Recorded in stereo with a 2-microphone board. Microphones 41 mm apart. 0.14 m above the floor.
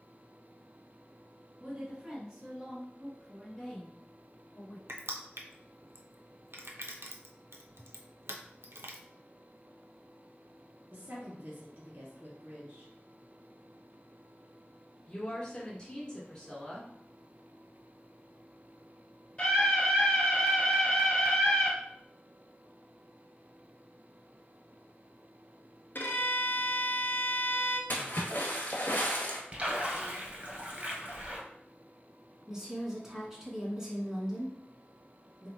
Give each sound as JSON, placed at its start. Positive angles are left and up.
{"t": 1.6, "sound": "a woman speaking", "side_deg": -30, "distance_m": 1.7}
{"t": 4.9, "sound": "crushing", "side_deg": -80, "distance_m": 0.6}
{"t": 10.9, "sound": "a woman speaking", "side_deg": -45, "distance_m": 1.8}
{"t": 15.1, "sound": "a woman speaking", "side_deg": 20, "distance_m": 1.8}
{"t": 19.4, "sound": "a scream", "side_deg": 25, "distance_m": 1.9}
{"t": 25.9, "sound": "a violin", "side_deg": 50, "distance_m": 0.6}
{"t": 27.9, "sound": "a splash", "side_deg": 55, "distance_m": 1.1}
{"t": 29.5, "sound": "a splash", "side_deg": -35, "distance_m": 1.2}
{"t": 32.5, "sound": "a woman speaking", "side_deg": -15, "distance_m": 1.1}